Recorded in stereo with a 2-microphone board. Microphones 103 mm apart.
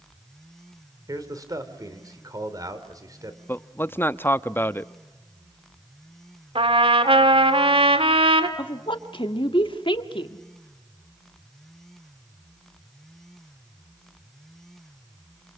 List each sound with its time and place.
1.1 s a man speaking: 40° right (ahead or behind), 3 m
3.5 s a man speaking: 20° left (ahead or behind), 0.6 m
6.5 s a trumpet: 70° right (ahead or behind), 2 m
8.6 s a woman speaking: 60° left (ahead or behind), 1.6 m